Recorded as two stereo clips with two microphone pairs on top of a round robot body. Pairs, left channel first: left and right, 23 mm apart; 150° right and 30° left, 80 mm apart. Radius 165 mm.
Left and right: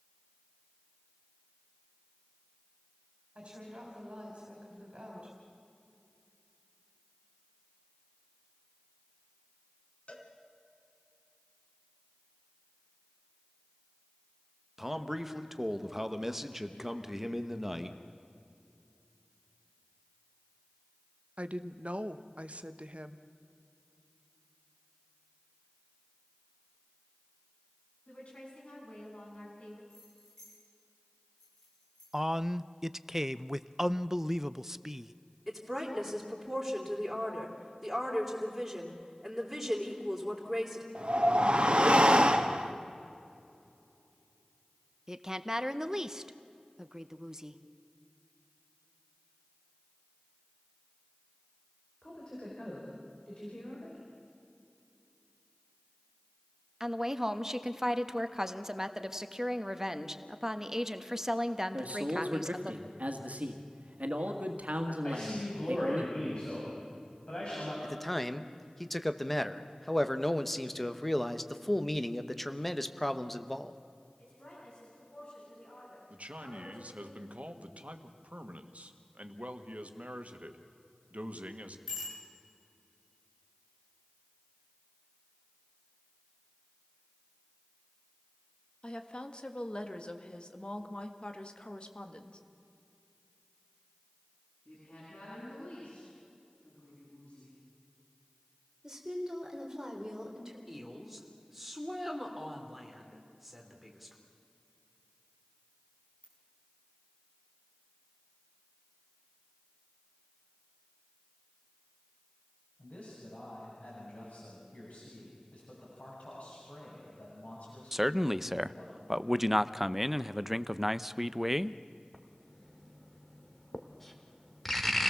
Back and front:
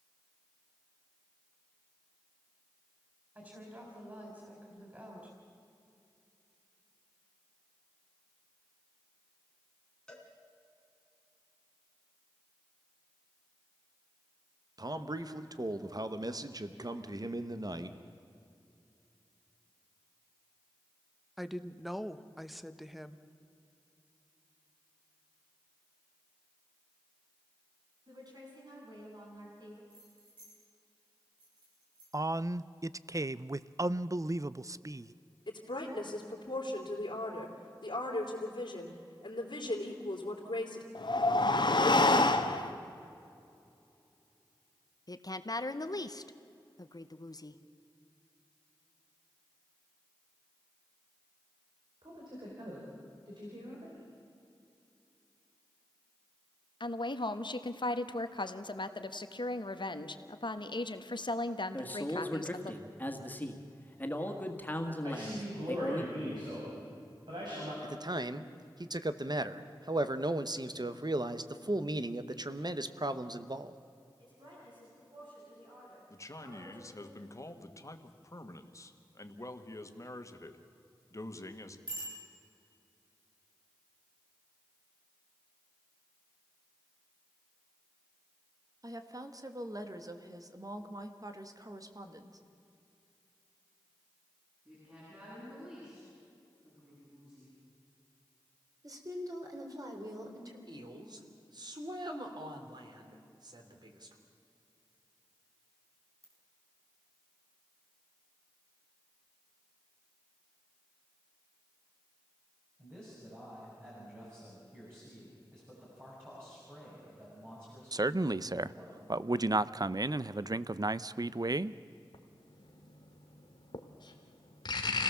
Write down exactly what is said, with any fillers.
I turned off the lights so I could look out. Tom briefly told of how the message had come to him in the night. I didn't know, I said to him. We were tracing our way along our fields. On it came with unbelievable speed. Its brightness is proportioned to the ardor, the ardor to the vision, and the vision equals what grace it. It can't matter in the least, agreed the woozy. Papa took an oath. Did you hear of it? On the way home, she confided to her cousins a method of securing revenge upon the agent for selling them the free copies of the... as the sea, and all good towns and lands. They were At the time, he took up the matter. However, no one seems to have realized the full meaning of the tremendous problems involved. Its brightness is proportioned to the ardor. The Chinese has been called the type of permanence, and well he has merited it, dozing as... I have found several letters of his among my father's correspondence. It can't matter in the least, agreed Woozy. The spindle and the flywheel inter... Eels swim on land, said the biggest one. And this that I, Adam Jeffson, here see, is but the far-tossed spray of that monstrous... Certainly, sir. But would you not come in and have a drink of nice sweet whey?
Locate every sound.
3.4 s a woman speaking: 40° right, 4 m
10.1 s a cowbell: 125° left, 2.5 m
14.8 s a man speaking: 5° right, 1.0 m
21.4 s a woman speaking: 60° right, 1.0 m
28.1 s a woman speaking: 60° left, 8.5 m
29.9 s keys jangling: 20° left, 9 m
32.1 s a man speaking: 5° right, 0.6 m
35.5 s a woman speaking: 175° right, 3 m
41.0 s a whoosh: 130° right, 1.2 m
45.1 s a woman speaking: 160° right, 1.1 m
52.0 s a woman speaking: 45° left, 5 m
56.8 s a woman speaking: 160° right, 1.4 m
61.7 s a man speaking: 85° right, 1.9 m
65.0 s a man speaking: 50° left, 7 m
67.8 s a man speaking: 20° left, 1.2 m
74.2 s a woman speaking: 50° left, 8.5 m
76.1 s a man speaking: 105° right, 1.6 m
81.9 s a bicycle bell: 5° right, 10 m
88.8 s a woman speaking: 60° left, 1.9 m
94.7 s a woman speaking: 90° left, 9.5 m
98.8 s a woman speaking: 15° right, 3.5 m
100.7 s a woman speaking: straight ahead, 3 m
106.2 s a ringtone: 80° left, 6.5 m
112.8 s a man speaking: 90° left, 7 m
117.9 s a man speaking: 5° right, 0.6 m
122.1 s writing: straight behind, 0.7 m